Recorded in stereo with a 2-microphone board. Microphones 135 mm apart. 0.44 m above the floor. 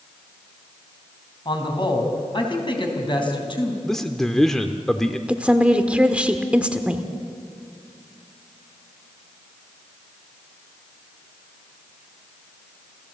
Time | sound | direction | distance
1.4 | a man speaking | 40° left (ahead or behind) | 3.5 m
3.9 | a man speaking | 5° left (ahead or behind) | 0.8 m
5.3 | a woman speaking | 10° right (ahead or behind) | 1.1 m